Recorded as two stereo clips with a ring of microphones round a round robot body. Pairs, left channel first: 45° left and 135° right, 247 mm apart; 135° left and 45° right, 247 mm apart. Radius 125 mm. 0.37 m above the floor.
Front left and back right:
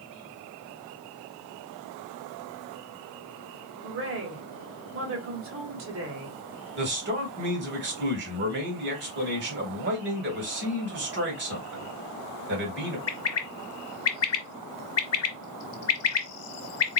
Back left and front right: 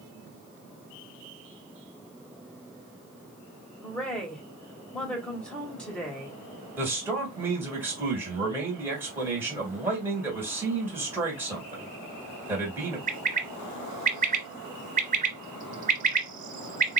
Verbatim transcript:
Ray, Mother comes home today. The stock means of exclusion remained the explanation of lightning that was seen to strike something that had been...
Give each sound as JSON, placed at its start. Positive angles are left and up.
{"t": 3.8, "sound": "a woman speaking", "azimuth_deg": -140, "distance_m": 1.7}
{"t": 6.8, "sound": "a man speaking", "azimuth_deg": -125, "distance_m": 1.9}
{"t": 13.1, "sound": "a bird", "azimuth_deg": 15, "distance_m": 0.8}